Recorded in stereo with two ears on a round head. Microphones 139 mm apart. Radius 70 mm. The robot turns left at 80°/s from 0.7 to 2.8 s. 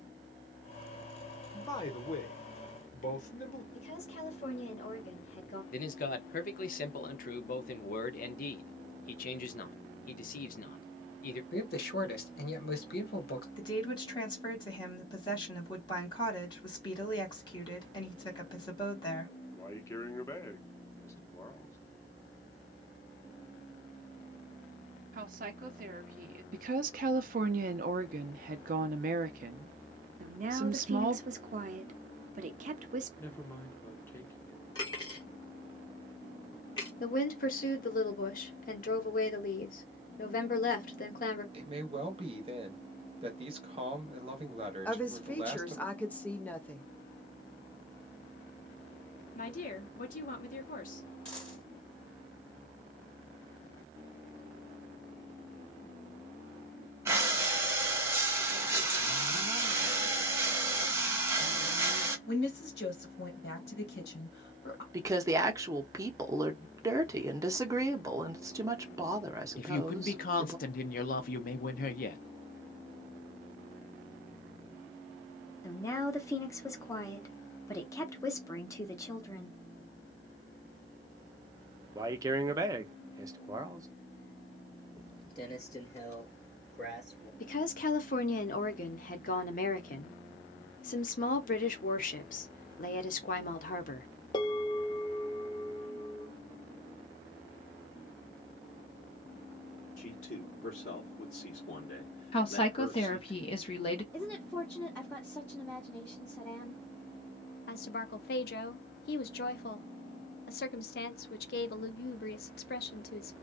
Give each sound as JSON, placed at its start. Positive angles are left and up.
{"t": 1.5, "sound": "a man speaking", "azimuth_deg": 165, "distance_m": 0.8}
{"t": 3.7, "sound": "a woman speaking", "side_deg": 45, "distance_m": 1.3}
{"t": 5.7, "sound": "a man speaking", "side_deg": 60, "distance_m": 0.6}
{"t": 11.5, "sound": "a man speaking", "side_deg": 70, "distance_m": 1.1}
{"t": 13.6, "sound": "a woman speaking", "side_deg": 30, "distance_m": 1.4}
{"t": 19.6, "sound": "a man speaking", "side_deg": 20, "distance_m": 0.7}
{"t": 25.1, "sound": "a woman speaking", "side_deg": -55, "distance_m": 0.7}
{"t": 26.5, "sound": "a woman speaking", "side_deg": -55, "distance_m": 0.5}
{"t": 30.2, "sound": "a woman speaking", "side_deg": -50, "distance_m": 0.6}
{"t": 33.2, "sound": "a man speaking", "side_deg": 15, "distance_m": 1.0}
{"t": 34.8, "sound": "cutlery clinking", "side_deg": 30, "distance_m": 1.0}
{"t": 37.0, "sound": "a woman speaking", "side_deg": 55, "distance_m": 0.8}
{"t": 41.5, "sound": "a man speaking", "side_deg": -35, "distance_m": 0.8}
{"t": 44.9, "sound": "a woman speaking", "side_deg": 10, "distance_m": 0.5}
{"t": 49.4, "sound": "a woman speaking", "side_deg": 55, "distance_m": 1.0}
{"t": 51.2, "sound": "a dropped coin", "side_deg": 5, "distance_m": 1.6}
{"t": 57.0, "sound": "breathing", "side_deg": -15, "distance_m": 0.9}
{"t": 62.3, "sound": "a woman speaking", "side_deg": 75, "distance_m": 1.5}
{"t": 64.9, "sound": "a woman speaking", "side_deg": -20, "distance_m": 0.6}
{"t": 69.6, "sound": "a woman speaking", "side_deg": 60, "distance_m": 0.6}
{"t": 75.6, "sound": "a woman speaking", "side_deg": 20, "distance_m": 0.8}
{"t": 82.0, "sound": "a man speaking", "side_deg": -20, "distance_m": 0.5}
{"t": 85.0, "sound": "footsteps", "side_deg": 35, "distance_m": 2.0}
{"t": 87.4, "sound": "a woman speaking", "side_deg": 55, "distance_m": 0.7}
{"t": 94.3, "sound": "a bell", "side_deg": 30, "distance_m": 0.6}
{"t": 100.0, "sound": "a man speaking", "side_deg": 60, "distance_m": 1.1}
{"t": 102.3, "sound": "a woman speaking", "side_deg": 35, "distance_m": 0.6}
{"t": 104.1, "sound": "a woman speaking", "side_deg": 10, "distance_m": 0.7}
{"t": 107.7, "sound": "a woman speaking", "side_deg": 65, "distance_m": 0.5}